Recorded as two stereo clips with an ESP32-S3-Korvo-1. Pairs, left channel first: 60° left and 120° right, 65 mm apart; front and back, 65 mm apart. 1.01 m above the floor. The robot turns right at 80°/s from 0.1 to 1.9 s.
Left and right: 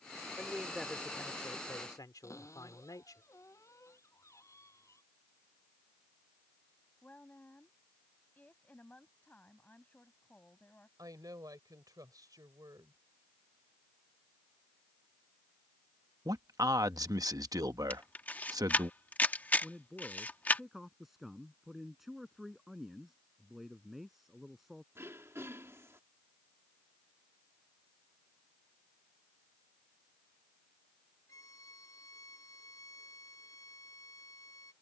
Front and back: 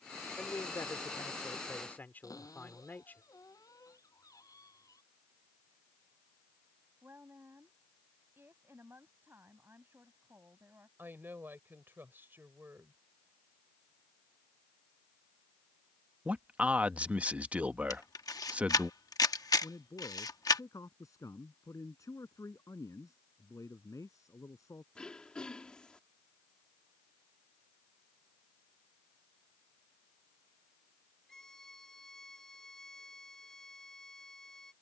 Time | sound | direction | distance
0.4 | a man speaking | 60° right | ?
2.2 | a cupboard door | 25° left | ?
7.0 | a woman speaking | 125° left | ?
11.0 | a woman speaking | 125° right | ?
16.2 | a man speaking | 110° right | ?
17.9 | a camera shutter | straight ahead | ?
19.6 | a man speaking | 35° right | ?
24.9 | throat clearing | 75° right | ?
31.3 | a violin | 80° left | ?